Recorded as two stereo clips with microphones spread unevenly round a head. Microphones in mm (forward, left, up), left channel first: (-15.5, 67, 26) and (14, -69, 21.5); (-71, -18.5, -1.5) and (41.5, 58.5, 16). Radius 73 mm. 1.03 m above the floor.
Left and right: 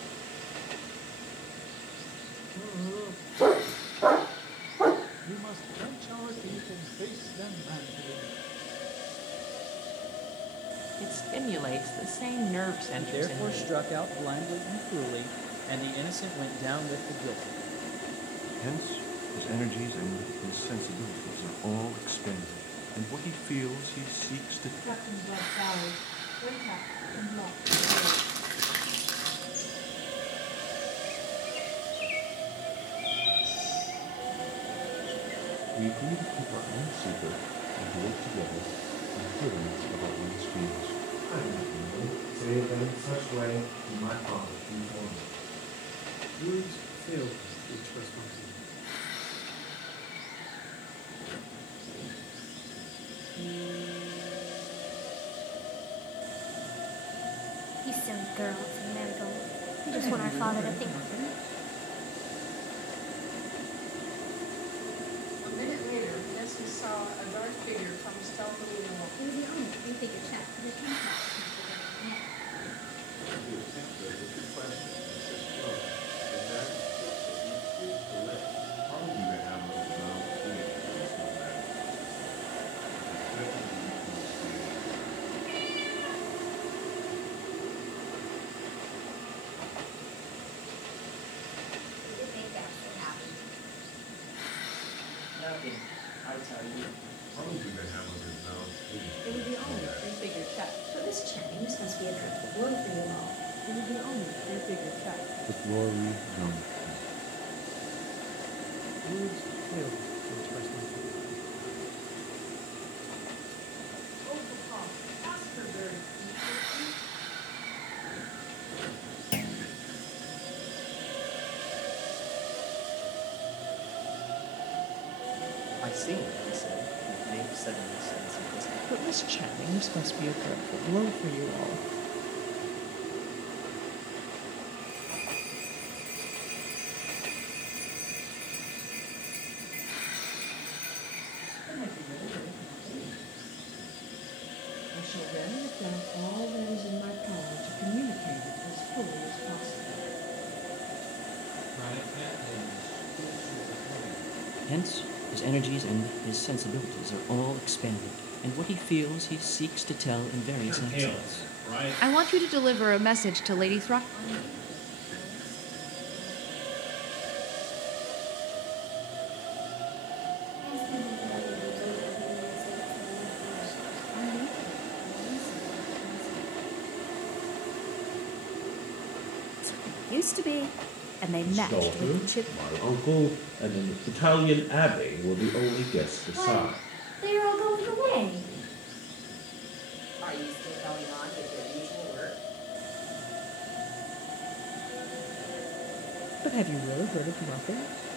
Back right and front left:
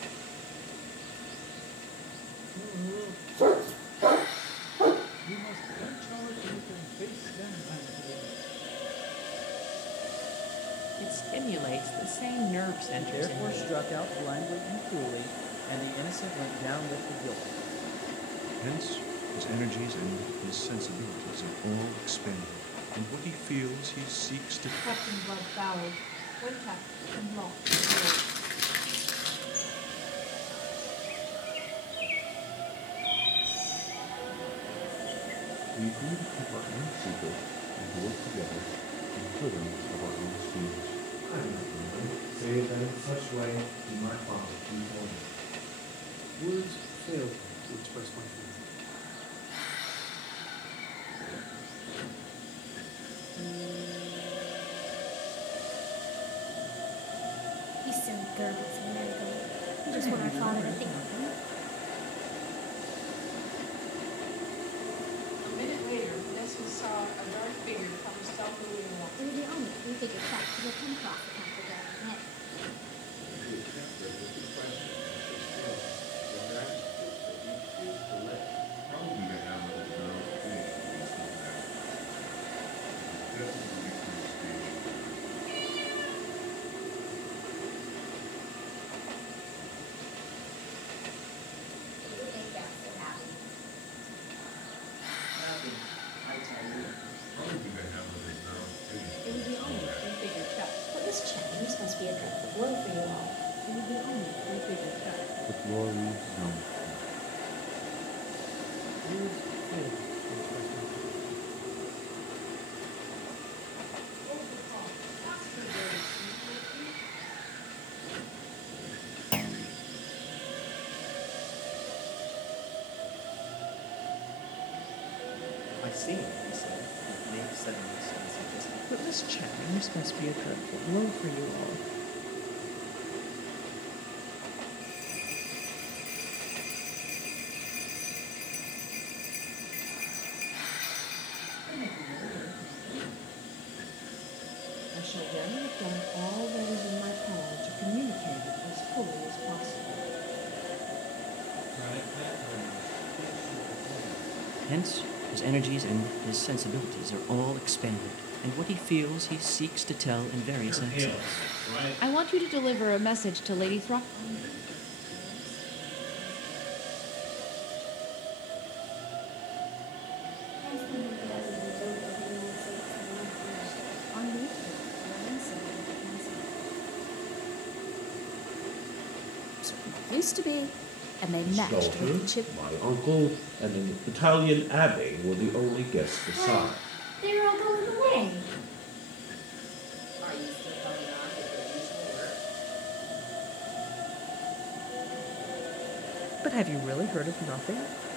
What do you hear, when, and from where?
2.6 s a dog barking: 10° left, 0.7 m
5.2 s a man speaking: 130° right, 1.2 m
11.0 s a woman speaking: 175° right, 1.3 m
13.0 s a man speaking: 115° right, 0.7 m
18.6 s a man speaking: 25° left, 0.7 m
24.8 s a woman speaking: 125° left, 2 m
27.6 s crumpling: 145° right, 2.5 m
29.5 s a bird: 135° left, 0.8 m
35.8 s a man speaking: 80° right, 1.1 m
41.2 s a man speaking: 15° right, 5.5 m
46.4 s a man speaking: 90° left, 2.5 m
53.4 s a guitar: 95° right, 4 m
57.9 s a woman speaking: 25° left, 0.9 m
59.9 s a woman speaking: 10° left, 7 m
65.4 s a woman speaking: 165° left, 4.5 m
69.2 s a woman speaking: 95° left, 1.6 m
73.4 s a man speaking: 15° left, 9.5 m
78.9 s a man speaking: 30° left, 7.5 m
85.4 s a cat meowing: 5° left, 8.5 m
92.0 s a woman speaking: 45° right, 5 m
95.3 s a woman speaking: 30° left, 5.5 m
97.3 s a man speaking: 40° left, 6.5 m
99.2 s a woman speaking: 155° right, 3 m
100.9 s a woman speaking: 80° left, 3 m
103.7 s a woman speaking: 150° right, 0.7 m
105.5 s a man speaking: 45° right, 0.5 m
109.0 s a man speaking: 5° left, 0.8 m
114.2 s a woman speaking: straight ahead, 5 m
119.3 s a clunk: 130° left, 0.6 m
125.8 s a man speaking: 165° right, 1.4 m
128.9 s a woman speaking: 120° right, 0.7 m
134.8 s a bell: straight behind, 2.0 m
141.7 s a woman speaking: 35° left, 7.5 m
144.9 s a woman speaking: 75° left, 1.3 m
151.8 s a man speaking: 10° left, 9 m
154.7 s a man speaking: 65° left, 0.7 m
160.6 s a man speaking: 15° left, 8 m
162.0 s a woman speaking: 95° right, 0.5 m
164.1 s a woman speaking: 5° left, 5.5 m
170.6 s a woman speaking: 60° right, 4.5 m
174.1 s a woman speaking: 145° left, 1.4 m
179.6 s a woman speaking: 170° left, 0.6 m
181.4 s a man speaking: 65° left, 1.4 m
186.3 s a woman speaking: 5° right, 4.5 m
190.2 s a woman speaking: 15° left, 3.5 m
196.4 s a woman speaking: 130° left, 0.7 m